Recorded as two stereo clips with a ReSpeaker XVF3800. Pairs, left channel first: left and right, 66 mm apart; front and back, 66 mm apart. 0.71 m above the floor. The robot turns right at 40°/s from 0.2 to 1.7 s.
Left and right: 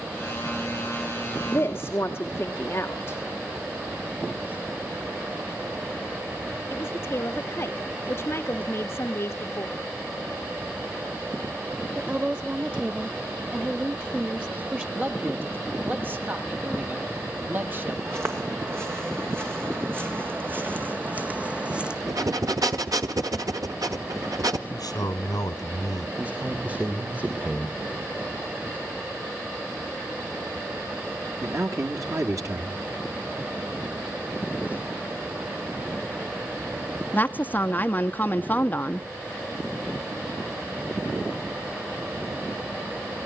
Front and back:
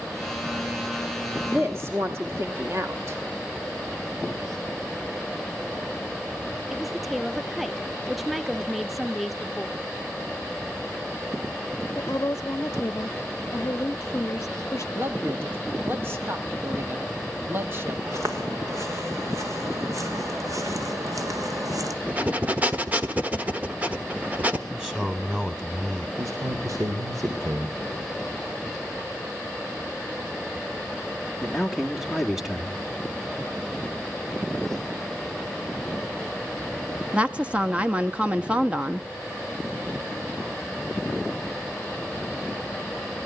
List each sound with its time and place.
1.5 s a woman speaking: 130° left, 1.3 m; by 3.2 s 140° left, 1.3 m
6.7 s a woman speaking: 90° left, 0.8 m
11.9 s a woman speaking: 30° right, 0.8 m
14.9 s a man speaking: 140° right, 1.5 m
18.1 s footsteps: 140° right, 3.5 m; by 22.0 s 165° right, 1.8 m
22.1 s breathing: 115° right, 1.3 m
24.7 s a man speaking: 105° left, 2 m
26.2 s a man speaking: 155° right, 3 m
31.4 s a man speaking: 95° right, 1.8 m
37.1 s a woman speaking: 125° left, 0.5 m